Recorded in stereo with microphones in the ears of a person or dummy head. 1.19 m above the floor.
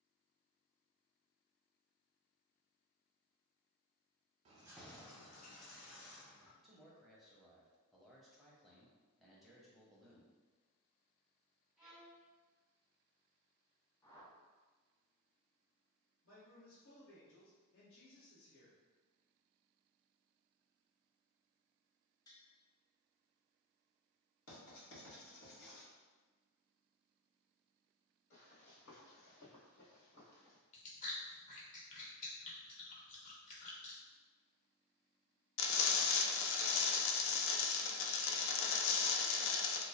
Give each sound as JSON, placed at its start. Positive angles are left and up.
{"t": 4.5, "sound": "keys jangling", "side_deg": -35, "distance_m": 0.6}
{"t": 6.6, "sound": "a man speaking", "side_deg": 0, "distance_m": 0.7}
{"t": 11.8, "sound": "a violin", "side_deg": -5, "distance_m": 1.2}
{"t": 14.0, "sound": "a whoosh", "side_deg": 15, "distance_m": 0.6}
{"t": 16.2, "sound": "a man speaking", "side_deg": 65, "distance_m": 1.4}
{"t": 22.3, "sound": "tapping", "side_deg": 20, "distance_m": 0.6}
{"t": 24.5, "sound": "writing", "side_deg": 70, "distance_m": 1.6}
{"t": 28.3, "sound": "running footsteps", "side_deg": 45, "distance_m": 1.8}
{"t": 30.7, "sound": "chewing", "side_deg": 40, "distance_m": 1.1}
{"t": 35.6, "sound": "frying", "side_deg": 70, "distance_m": 0.5}